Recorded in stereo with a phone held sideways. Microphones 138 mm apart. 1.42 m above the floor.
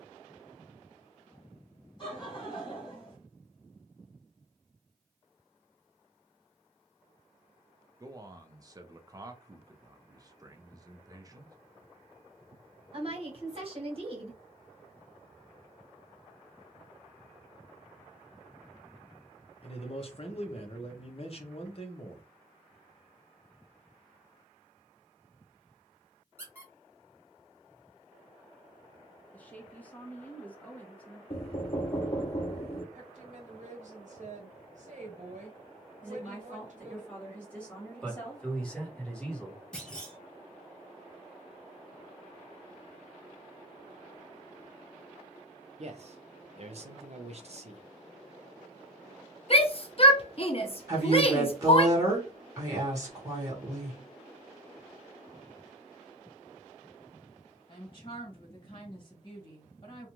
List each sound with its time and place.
2.0 s laughter: 40° left (ahead or behind), 1.5 m
8.0 s a man speaking: 25° right (ahead or behind), 0.6 m
12.9 s a woman speaking: 45° right (ahead or behind), 1.1 m
19.6 s a man speaking: 45° left (ahead or behind), 0.7 m
26.4 s a squeak: 15° right (ahead or behind), 1.8 m
29.3 s a woman speaking: 10° left (ahead or behind), 0.9 m
31.3 s knocking: 45° left (ahead or behind), 0.6 m
33.0 s a woman speaking: 60° right (ahead or behind), 1.0 m
36.0 s a woman speaking: 10° left (ahead or behind), 1.3 m
38.0 s a man speaking: 10° left (ahead or behind), 1.2 m
39.7 s a clunk: 5° left (ahead or behind), 1.3 m
45.8 s a man speaking: 50° right (ahead or behind), 0.5 m
49.5 s a shout: 45° left (ahead or behind), 0.6 m
50.9 s a woman speaking: 25° right (ahead or behind), 1.1 m
57.7 s a woman speaking: 35° left (ahead or behind), 1.5 m